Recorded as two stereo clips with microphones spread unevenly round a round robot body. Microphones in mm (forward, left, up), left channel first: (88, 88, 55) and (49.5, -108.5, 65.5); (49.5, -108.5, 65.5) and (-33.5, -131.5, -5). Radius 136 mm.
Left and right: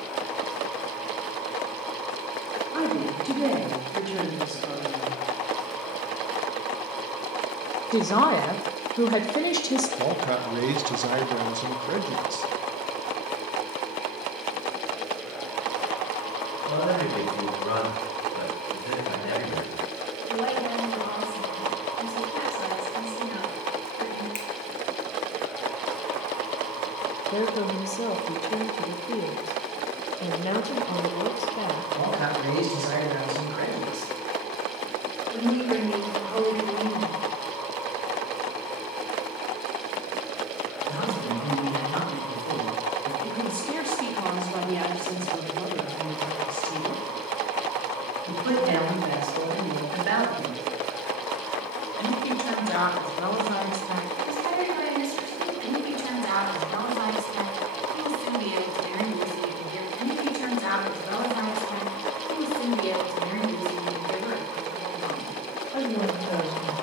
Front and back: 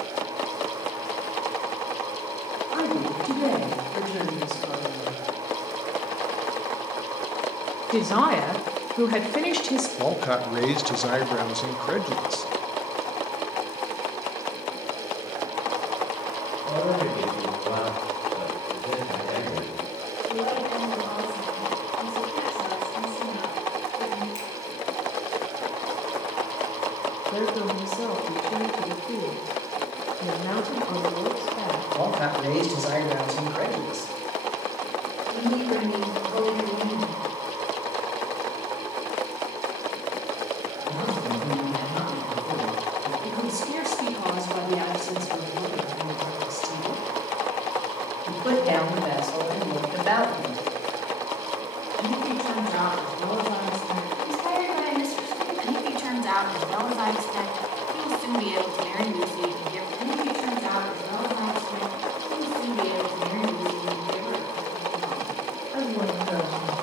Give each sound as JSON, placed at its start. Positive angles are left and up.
{"t": 2.7, "sound": "a woman speaking", "azimuth_deg": 170, "distance_m": 2.0}
{"t": 7.9, "sound": "a man speaking", "azimuth_deg": 145, "distance_m": 0.6}
{"t": 10.0, "sound": "a man speaking", "azimuth_deg": -130, "distance_m": 0.7}
{"t": 16.6, "sound": "a man speaking", "azimuth_deg": 100, "distance_m": 3.0}
{"t": 20.3, "sound": "a woman speaking", "azimuth_deg": 95, "distance_m": 3.0}
{"t": 24.4, "sound": "a finger snap", "azimuth_deg": 105, "distance_m": 1.0}
{"t": 27.3, "sound": "a woman speaking", "azimuth_deg": 115, "distance_m": 1.1}
{"t": 31.9, "sound": "a man speaking", "azimuth_deg": -120, "distance_m": 4.0}
{"t": 35.3, "sound": "a woman speaking", "azimuth_deg": 170, "distance_m": 2.0}
{"t": 40.9, "sound": "a man speaking", "azimuth_deg": 75, "distance_m": 2.5}
{"t": 43.2, "sound": "a woman speaking", "azimuth_deg": 165, "distance_m": 1.5}
{"t": 48.3, "sound": "a woman speaking", "azimuth_deg": -130, "distance_m": 3.5}
{"t": 52.0, "sound": "a woman speaking", "azimuth_deg": 70, "distance_m": 1.6}
{"t": 54.2, "sound": "a woman speaking", "azimuth_deg": -145, "distance_m": 4.5}
{"t": 55.6, "sound": "a woman speaking", "azimuth_deg": -100, "distance_m": 2.5}
{"t": 60.0, "sound": "a woman speaking", "azimuth_deg": 65, "distance_m": 2.5}
{"t": 65.7, "sound": "a woman speaking", "azimuth_deg": 140, "distance_m": 1.2}